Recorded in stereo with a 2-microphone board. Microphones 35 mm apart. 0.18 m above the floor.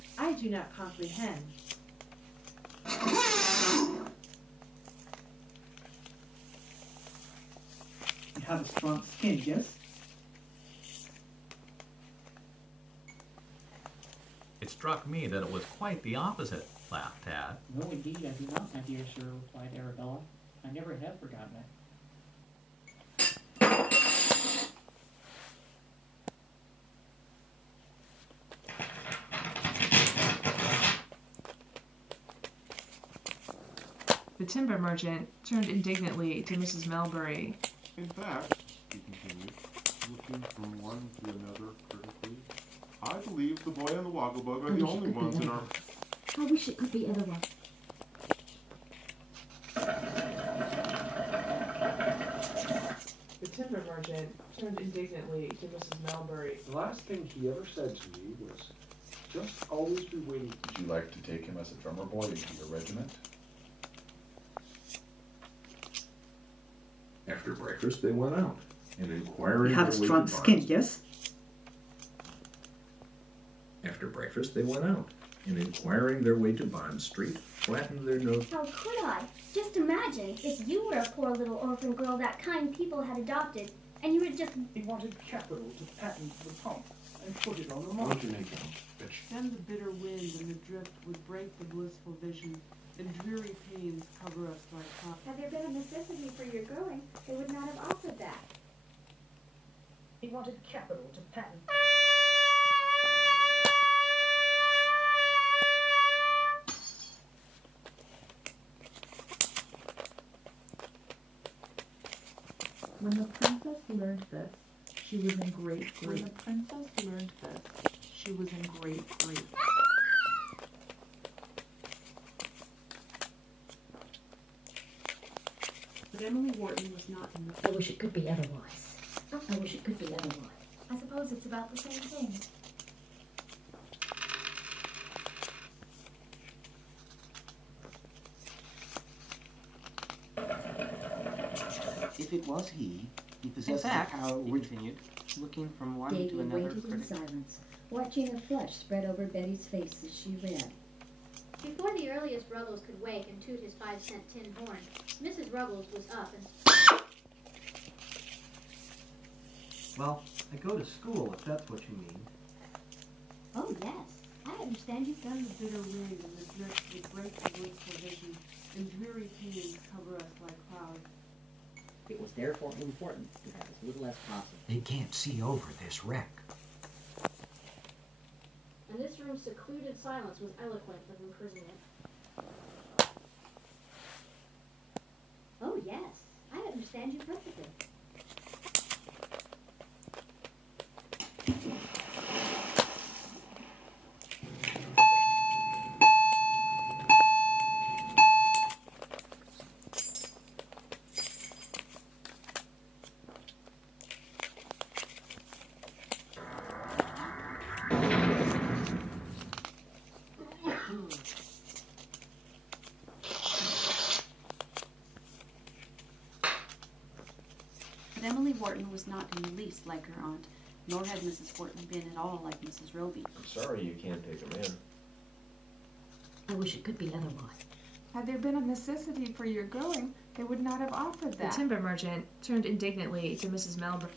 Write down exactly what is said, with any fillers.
I do not comprehend. You have a strong skin, yes? It struck me that it was quite the opposite, laughed Tad. No, indeed, I do not, my dear sir, replied Arabella. I never have forgotten it. The timber merchant turned indignantly to Missus Melbury. In fact, he continued, looking from one to another critically, I believe the boy and the Wogglebug are I the only ones in our... I wish it could be otherwise. The timber merchant turned indignantly to Missus Melbury. The last thing he ever said to me was, just always be waiting. Would you like to take him as a drummer boy into your regiment? After breakfast, they went out, and inquiring... You have a strong skin, yes? After breakfast, they went out, and inquiring their way to Bond Street, flattened their nose... How could I? Just imagine if you were a poor little orphan girl that kind people had adopted, and you were just... He wanted capital to patent the pump and put it on the market. Then the bitter wind and the drift would break the blissful vision, and dreary pains cover us like cotton. Had there been a necessity for your going, they would not have offered that. He wanted capital to patent. When the princess learned this, she was in great grief. When the princess learned this, she was in great grief. But Emily Wharton was not in the... I wish it could be otherwise. I wish it could be otherwise. I suppose it's about the same thing. If it was he, he possesses fact, the power... He continued, looking from one Davy to another waited critic. in silence, watching a flush spread over Betty's face as she read. Before the earliest Ruggles could wake and toot his five-cent tin horn, Missus Ruggles was up and... Well, I go to school, if that's what you mean. Oh, yes. I understand you. Then the bitter wind and the drift would break the blissful vision, and dreary pains cover us like clouds. It was therefore important to have as little as possible. They can't see over this wreck. And this room's secluded silence was eloquent of imprisonment. Oh, yes. I understand you perfectly. But Emily Wharton was not in the least like her aunt, nor had Missus Wharton been at all like Missus Roby. I'm sorry you can't take him in. I wish it could be otherwise. Had there been a necessity for your going, they would not have offered that. The timber merchant turned indignantly to Missus Melbury.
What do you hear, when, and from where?
0.2 s a woman speaking: 55° left (ahead or behind), 3 m
2.9 s a scream: 20° left (ahead or behind), 1.9 m
8.3 s a man speaking: 55° left (ahead or behind), 5.5 m
14.6 s a man speaking: 10° left (ahead or behind), 1.1 m
17.7 s a man speaking: 55° left (ahead or behind), 5 m
23.2 s a clunk: 50° left (ahead or behind), 1.8 m
28.7 s tearing paper: 70° left (ahead or behind), 2.5 m
34.4 s a woman speaking: 20° left (ahead or behind), 1.4 m
38.0 s a man speaking: 20° left (ahead or behind), 1.4 m
44.7 s a woman speaking: 45° left (ahead or behind), 2.5 m
49.8 s boiling: 50° right (ahead or behind), 3.5 m
53.4 s a woman speaking: 65° right (ahead or behind), 5 m
56.7 s a man speaking: 55° right (ahead or behind), 5.5 m
60.6 s a man speaking: 40° left (ahead or behind), 5 m
67.3 s a man speaking: 50° right (ahead or behind), 2.5 m
69.6 s a man speaking: 45° left (ahead or behind), 1.8 m
73.8 s a man speaking: 10° right (ahead or behind), 3 m
78.5 s a woman speaking: 25° right (ahead or behind), 3.5 m
84.8 s a man speaking: 60° right (ahead or behind), 3.5 m
88.0 s a man speaking: 55° right (ahead or behind), 4 m
89.3 s a woman speaking: 20° left (ahead or behind), 1.0 m
95.2 s a woman speaking: 65° right (ahead or behind), 2.5 m
100.2 s a man speaking: 40° right (ahead or behind), 5 m
101.7 s a trumpet: 5° left (ahead or behind), 1.0 m
106.7 s keys jangling: 40° left (ahead or behind), 4.5 m
113.0 s a woman speaking: 60° right (ahead or behind), 2.5 m
116.0 s a woman speaking: 30° right (ahead or behind), 1.3 m
119.5 s a baby crying: 50° left (ahead or behind), 1.8 m
126.1 s a woman speaking: 65° left (ahead or behind), 3 m
127.6 s a woman speaking: 65° left (ahead or behind), 2.5 m
129.5 s a woman speaking: 40° right (ahead or behind), 4 m
130.9 s a woman speaking: 55° right (ahead or behind), 1.8 m
134.0 s a dropped coin: 45° right (ahead or behind), 0.7 m
140.4 s boiling: 70° left (ahead or behind), 1.7 m
142.2 s a man speaking: 15° right (ahead or behind), 1.1 m
143.7 s a man speaking: 10° right (ahead or behind), 1.1 m
146.1 s a woman speaking: 45° right (ahead or behind), 3 m
151.6 s a woman speaking: 60° right (ahead or behind), 3 m
156.7 s a drill: 35° right (ahead or behind), 0.8 m
160.0 s a man speaking: 45° right (ahead or behind), 2 m
163.5 s a woman speaking: 10° left (ahead or behind), 1.7 m
165.2 s a woman speaking: 15° right (ahead or behind), 1.6 m
172.1 s a man speaking: 70° left (ahead or behind), 4 m
174.7 s a man speaking: 5° right (ahead or behind), 1.1 m
178.9 s a woman speaking: 65° right (ahead or behind), 5.5 m
185.6 s a woman speaking: 60° right (ahead or behind), 2.5 m
191.2 s a splash: 70° right (ahead or behind), 2.5 m
194.4 s a bell: 65° left (ahead or behind), 2.5 m
199.9 s keys jangling: 20° right (ahead or behind), 3 m
206.4 s an explosion: 35° left (ahead or behind), 2.0 m
210.4 s a sneeze: 55° right (ahead or behind), 6 m
213.2 s tearing paper: 20° right (ahead or behind), 0.9 m
216.4 s a clap: 45° right (ahead or behind), 1.2 m
218.2 s a woman speaking: 25° right (ahead or behind), 1.2 m
223.3 s a man speaking: 40° left (ahead or behind), 4.5 m
226.5 s a woman speaking: 30° right (ahead or behind), 1.4 m
228.1 s a woman speaking: 5° right (ahead or behind), 1.7 m
231.4 s a woman speaking: 5° right (ahead or behind), 1.6 m